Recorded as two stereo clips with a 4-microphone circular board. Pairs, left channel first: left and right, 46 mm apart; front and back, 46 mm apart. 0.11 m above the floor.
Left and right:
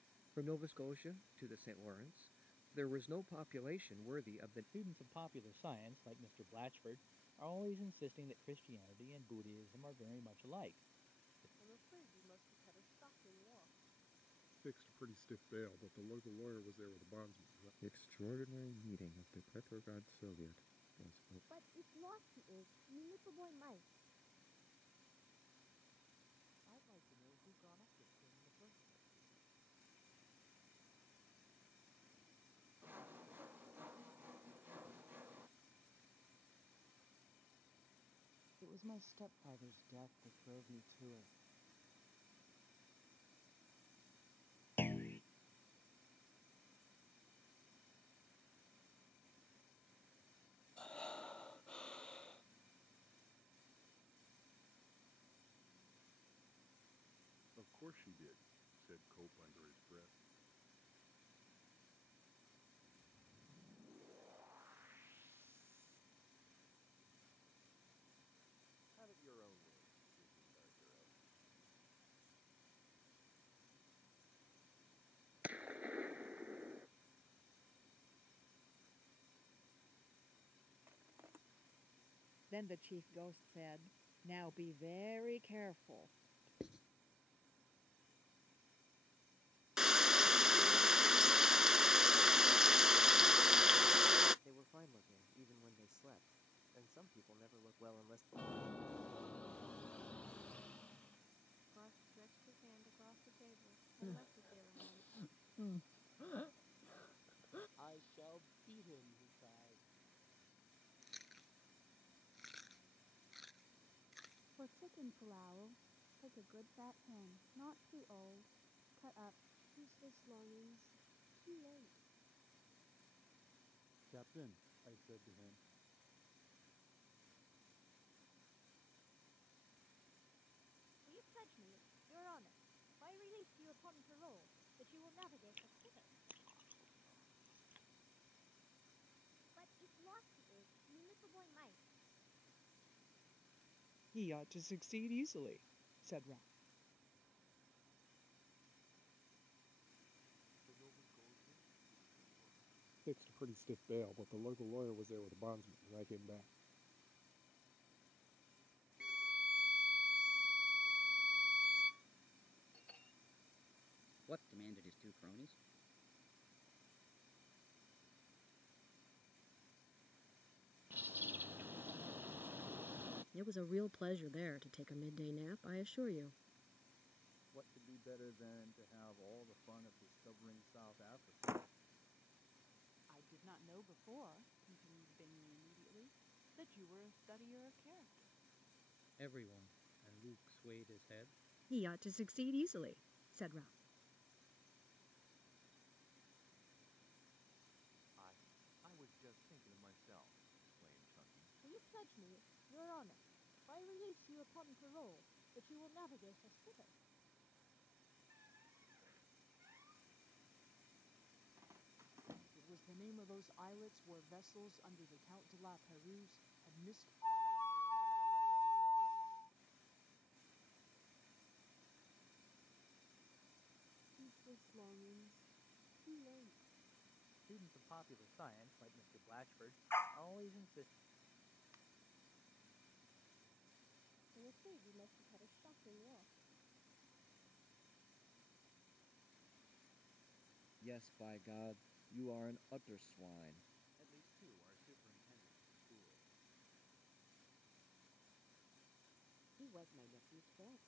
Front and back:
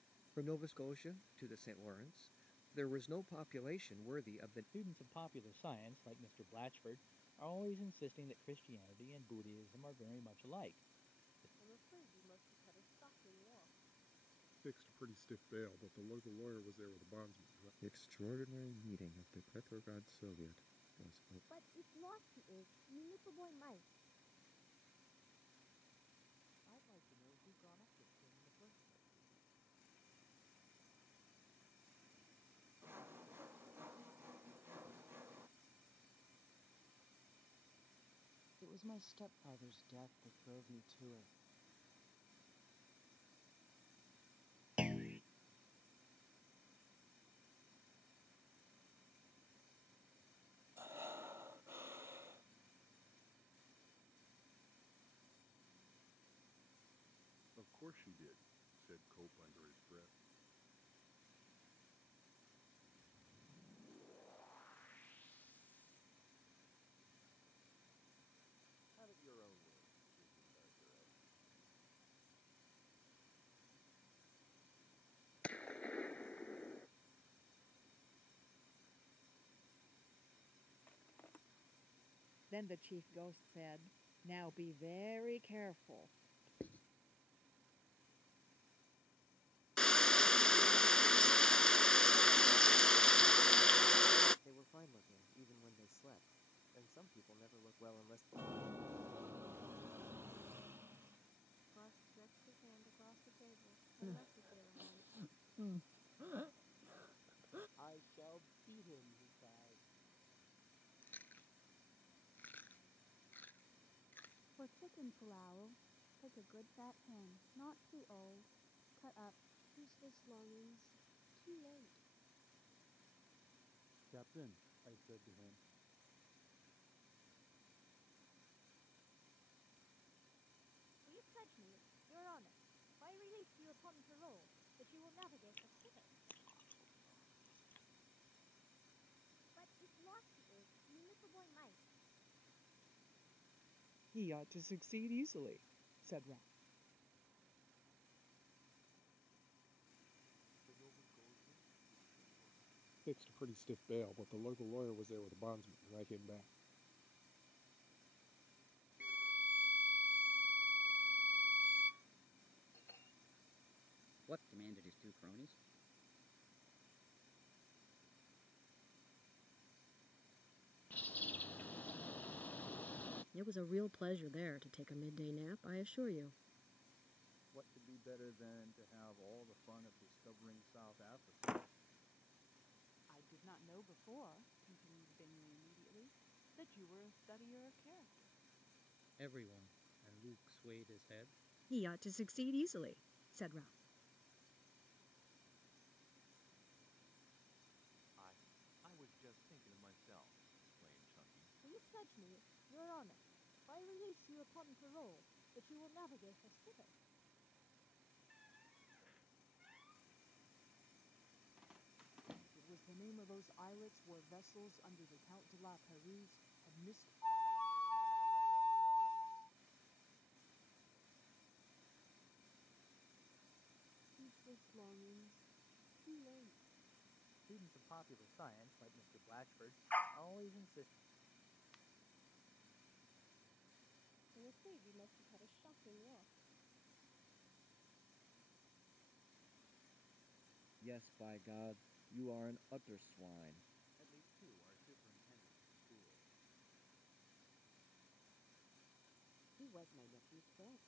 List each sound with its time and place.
0.4 s a man speaking: 65° right
4.7 s a man speaking: 50° right
11.6 s a woman speaking: 10° left
14.6 s a man speaking: 65° left
17.8 s a man speaking: 90° left
21.5 s a woman speaking: 60° right
26.7 s a woman speaking: 25° right
32.8 s sawing: 140° right
38.6 s a woman speaking: 105° right
44.8 s a clunk: 120° left
50.8 s breathing: 160° left
57.6 s a man speaking: 135° right
62.8 s a whoosh: 55° right
69.0 s a man speaking: 15° left
75.4 s a gunshot: 45° right
80.8 s crushing: 55° right
82.5 s a woman speaking: 135° right
86.6 s writing: 25° right
89.8 s frying: 35° right
94.5 s a man speaking: 15° right
98.3 s a chime: 150° left
101.7 s a woman speaking: 20° right
104.0 s crying: 140° left
107.8 s a woman speaking: 30° left
111.0 s chewing: straight ahead
114.6 s a woman speaking: 55° right
119.8 s a woman speaking: 75° right
124.1 s a man speaking: 140° right
131.1 s a woman speaking: 140° right
135.2 s chewing: 45° right
139.6 s a woman speaking: 25° right
144.1 s a woman speaking: straight behind
150.7 s a man speaking: 20° right
153.1 s a man speaking: 70° right
159.0 s a violin: 155° right
162.7 s a bell: 25° left
164.3 s a man speaking: 145° left
170.9 s a bird: 50° right
173.3 s a woman speaking: 145° right
177.5 s a man speaking: 70° left
181.4 s a door slam: 110° right
183.1 s a woman speaking: 40° right
189.2 s a man speaking: 120° left
191.7 s a woman speaking: 80° right
198.2 s a man speaking: 120° right
201.6 s a woman speaking: 40° left
208.3 s a squeak: 105° right
212.6 s a woman speaking: 15° right
217.2 s a flute: 60° left
224.2 s a woman speaking: 110° right
227.5 s a man speaking: 25° left
229.9 s a dog barking: 55° left
231.7 s a ringtone: 90° right
234.3 s a woman speaking: 105° right
240.8 s a man speaking: 150° left
244.0 s a man speaking: 35° right
249.6 s a woman speaking: 40° right